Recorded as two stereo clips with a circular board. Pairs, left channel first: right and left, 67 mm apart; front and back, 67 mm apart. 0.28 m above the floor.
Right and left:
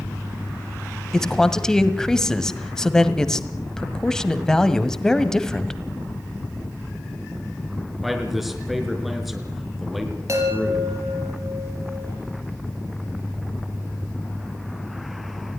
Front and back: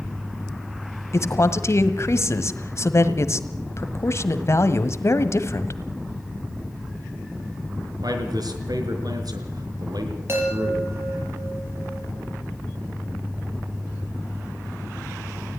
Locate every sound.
1.1 s a man speaking: 10° right, 1.5 m
8.0 s a man speaking: straight behind, 4.5 m
10.3 s a chime: 130° left, 6.5 m